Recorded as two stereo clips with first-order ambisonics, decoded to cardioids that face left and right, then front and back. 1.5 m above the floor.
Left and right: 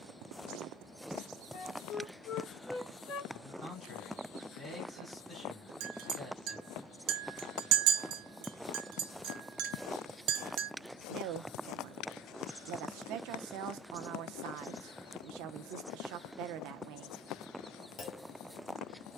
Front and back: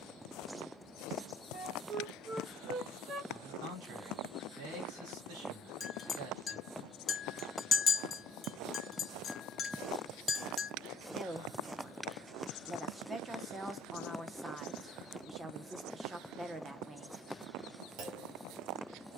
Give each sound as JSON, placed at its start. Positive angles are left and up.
{"t": 1.5, "sound": "a flute", "azimuth_deg": 140, "distance_m": 2.0}
{"t": 3.3, "sound": "a man speaking", "azimuth_deg": 175, "distance_m": 3.0}
{"t": 5.8, "sound": "a clink", "azimuth_deg": -70, "distance_m": 1.0}
{"t": 11.1, "sound": "a woman speaking", "azimuth_deg": -105, "distance_m": 0.8}
{"t": 18.0, "sound": "a clunk", "azimuth_deg": 145, "distance_m": 0.9}